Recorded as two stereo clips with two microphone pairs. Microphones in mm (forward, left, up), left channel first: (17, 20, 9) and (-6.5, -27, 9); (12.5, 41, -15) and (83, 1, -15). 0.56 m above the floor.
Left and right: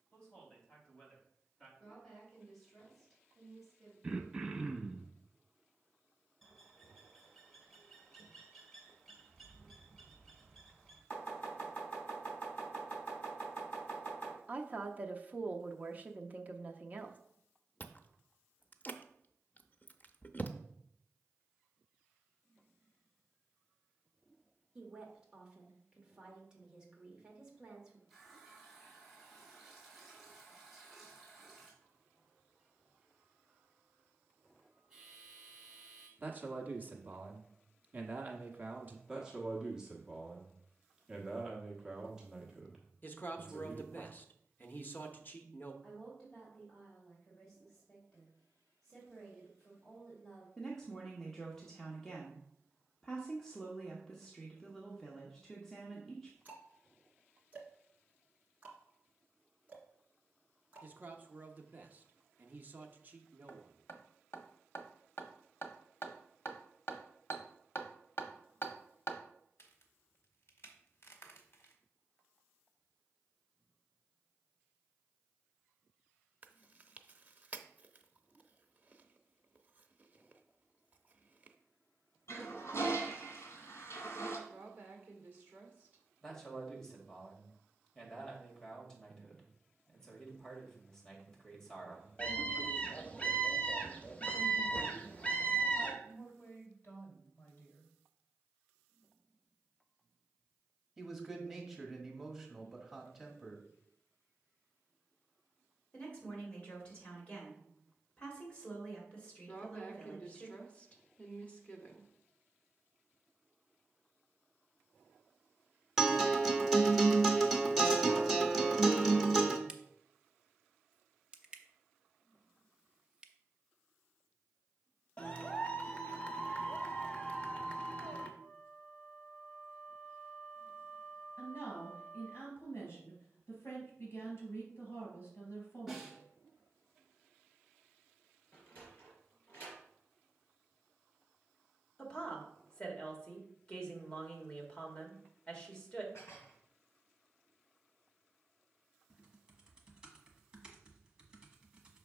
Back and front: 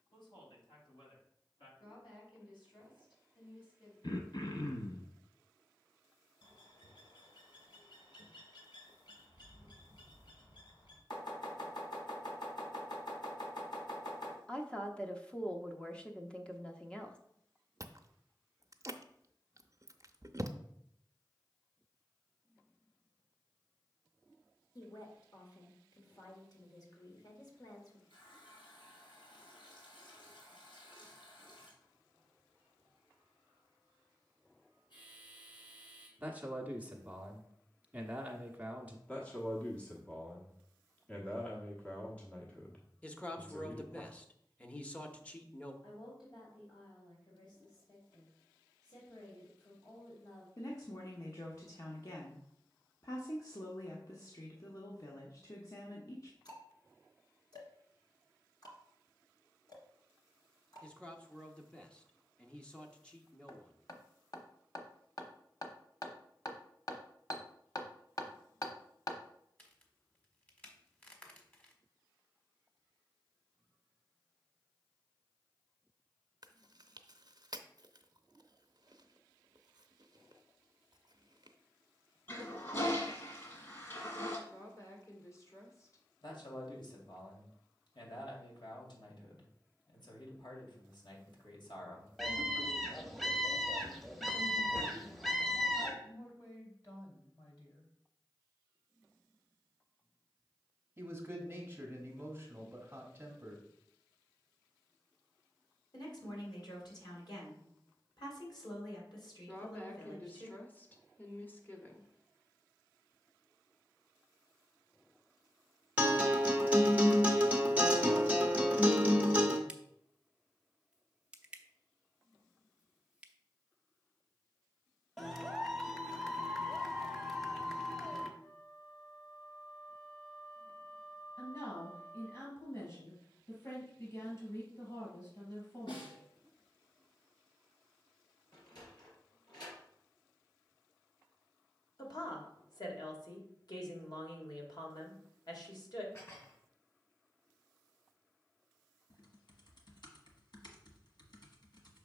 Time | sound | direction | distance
0.1 | a man speaking | 130° left | 2.5 m
1.8 | a woman speaking | 150° left | 3.5 m
4.0 | throat clearing | 170° left | 0.7 m
6.4 | a bird | 145° left | 1.4 m
11.1 | chopping | 125° left | 3 m
14.5 | a woman speaking | 140° right | 0.7 m
17.8 | chewing | 10° left | 0.5 m
24.8 | a woman speaking | 175° left | 1.6 m
28.1 | a running tap | 155° left | 3 m
31.8 | a bell | 165° left | 2.5 m
36.2 | a man speaking | 90° right | 1.1 m
39.1 | a man speaking | 170° right | 1.1 m
43.0 | a man speaking | 80° left | 0.8 m
45.8 | a woman speaking | 140° left | 2.5 m
50.6 | a woman speaking | 140° left | 1.0 m
56.5 | ticking | 175° right | 1.7 m
60.8 | a man speaking | 140° right | 0.8 m
63.5 | hammering | 105° left | 0.9 m
69.6 | a crack | 80° left | 1.3 m
76.4 | chewing | 60° right | 0.6 m
82.3 | a toilet flushing | 95° left | 1.8 m
84.5 | a woman speaking | 170° right | 2 m
86.2 | a man speaking | 140° left | 2 m
92.2 | a scream | 60° left | 1.2 m
96.0 | a woman speaking | 115° left | 2.5 m
101.0 | a man speaking | 30° right | 1.4 m
105.9 | a woman speaking | 130° left | 2.5 m
109.5 | a woman speaking | 100° left | 1.1 m
116.0 | a guitar | 35° right | 1.0 m
119.7 | a crack | 80° right | 0.7 m
125.2 | a clap | 60° left | 0.9 m
128.4 | a flute | 130° left | 3.5 m
131.4 | a woman speaking | 100° left | 4 m
135.9 | a snare drum | 160° left | 2.5 m
138.5 | a sliding door | 120° left | 3 m
142.0 | a woman speaking | 130° left | 1.6 m
146.1 | dishes clattering | 95° left | 2 m
149.1 | typing on a keyboard | 175° left | 1.3 m